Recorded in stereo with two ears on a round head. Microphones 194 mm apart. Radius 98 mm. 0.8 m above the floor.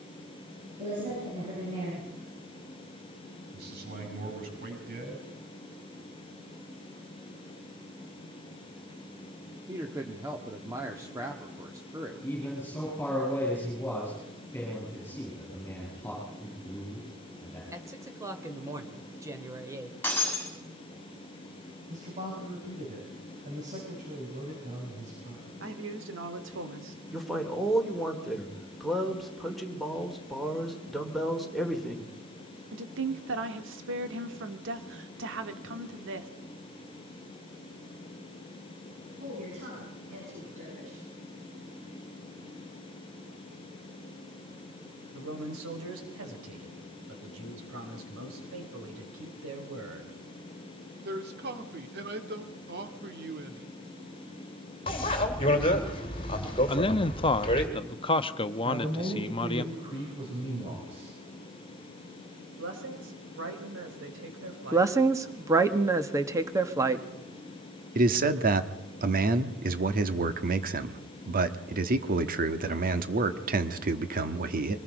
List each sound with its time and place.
0.8 s a woman speaking: 35° right (ahead or behind), 9 m
3.5 s a man speaking: 50° right (ahead or behind), 7.5 m
9.7 s a man speaking: 15° right (ahead or behind), 1.3 m
12.2 s a man speaking: 10° left (ahead or behind), 9.5 m
17.7 s a man speaking: 15° right (ahead or behind), 2.5 m
20.0 s breaking glass: 10° left (ahead or behind), 6 m
21.9 s a man speaking: 40° right (ahead or behind), 5 m
25.6 s a man speaking: 65° right (ahead or behind), 2 m
27.1 s a man speaking: centre (ahead or behind), 3 m
32.7 s a woman speaking: 70° right (ahead or behind), 1.9 m
39.2 s a woman speaking: 70° right (ahead or behind), 9 m
45.1 s a man speaking: 75° right (ahead or behind), 5 m
51.0 s a man speaking: 50° right (ahead or behind), 2 m
54.9 s a bicycle bell: 25° left (ahead or behind), 2 m
56.7 s a man speaking: 25° left (ahead or behind), 0.9 m
58.6 s a man speaking: 25° right (ahead or behind), 4.5 m
62.6 s a woman speaking: 65° right (ahead or behind), 4.5 m
64.7 s a woman speaking: 15° right (ahead or behind), 1.2 m
68.0 s a man speaking: 45° right (ahead or behind), 1.4 m